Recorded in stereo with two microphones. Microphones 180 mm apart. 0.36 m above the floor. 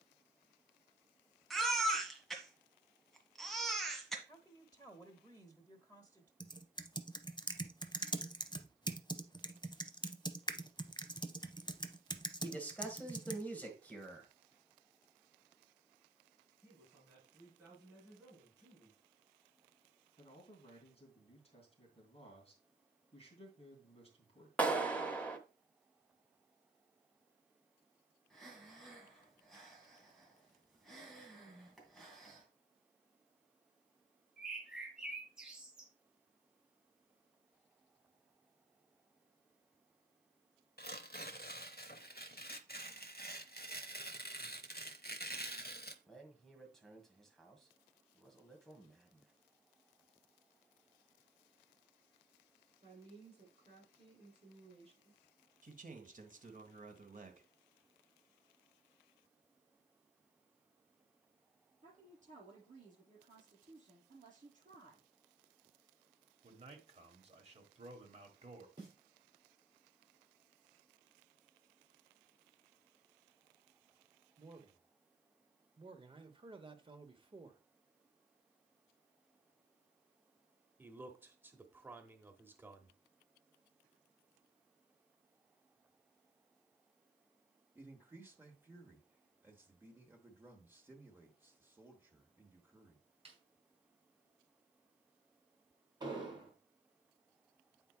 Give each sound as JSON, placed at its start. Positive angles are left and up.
{"t": 1.5, "sound": "a baby crying", "side_deg": 0, "distance_m": 1.4}
{"t": 4.3, "sound": "a woman speaking", "side_deg": 10, "distance_m": 1.1}
{"t": 6.4, "sound": "typing on a keyboard", "side_deg": 25, "distance_m": 0.5}
{"t": 12.4, "sound": "a man speaking", "side_deg": 10, "distance_m": 2.5}
{"t": 16.6, "sound": "a man speaking", "side_deg": -5, "distance_m": 4.5}
{"t": 20.2, "sound": "a man speaking", "side_deg": 30, "distance_m": 3.0}
{"t": 24.6, "sound": "a clap", "side_deg": 5, "distance_m": 1.0}
{"t": 28.3, "sound": "breathing", "side_deg": 0, "distance_m": 2.5}
{"t": 34.4, "sound": "a bird", "side_deg": -5, "distance_m": 2.5}
{"t": 40.8, "sound": "tearing paper", "side_deg": 55, "distance_m": 0.6}
{"t": 46.1, "sound": "a man speaking", "side_deg": 0, "distance_m": 1.8}
{"t": 52.8, "sound": "a woman speaking", "side_deg": -30, "distance_m": 3.5}
{"t": 55.6, "sound": "a man speaking", "side_deg": -45, "distance_m": 1.3}
{"t": 61.8, "sound": "a woman speaking", "side_deg": -40, "distance_m": 7.0}
{"t": 66.4, "sound": "a man speaking", "side_deg": -35, "distance_m": 1.7}
{"t": 68.8, "sound": "a snare drum", "side_deg": -25, "distance_m": 5.0}
{"t": 74.4, "sound": "a man speaking", "side_deg": -25, "distance_m": 0.9}
{"t": 80.8, "sound": "a man speaking", "side_deg": -10, "distance_m": 1.2}
{"t": 87.8, "sound": "a man speaking", "side_deg": -10, "distance_m": 1.1}
{"t": 93.2, "sound": "a snare drum", "side_deg": -30, "distance_m": 2.5}
{"t": 96.0, "sound": "an explosion", "side_deg": -25, "distance_m": 2.5}